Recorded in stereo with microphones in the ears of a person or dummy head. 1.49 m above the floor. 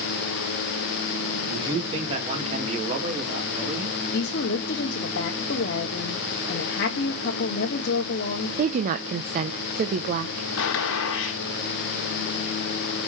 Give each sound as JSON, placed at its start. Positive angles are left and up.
{"t": 1.5, "sound": "a man speaking", "side_deg": -30, "distance_m": 2.0}
{"t": 4.1, "sound": "a woman speaking", "side_deg": 60, "distance_m": 0.9}
{"t": 8.6, "sound": "a woman speaking", "side_deg": -50, "distance_m": 0.6}
{"t": 10.6, "sound": "a gunshot", "side_deg": 70, "distance_m": 1.3}